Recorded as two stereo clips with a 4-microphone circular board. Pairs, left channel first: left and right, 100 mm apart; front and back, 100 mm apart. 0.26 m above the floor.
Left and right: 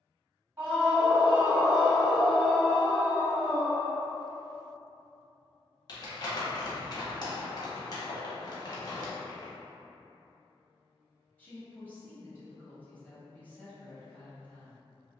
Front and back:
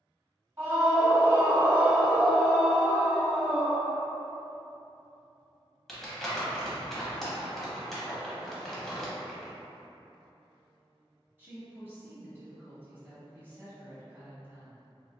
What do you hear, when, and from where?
0.6 s a scream: 140° right, 1.2 m; by 4.1 s 70° left, 1.5 m
5.9 s crumpling: 85° left, 0.7 m
11.4 s a woman speaking: 140° left, 1.0 m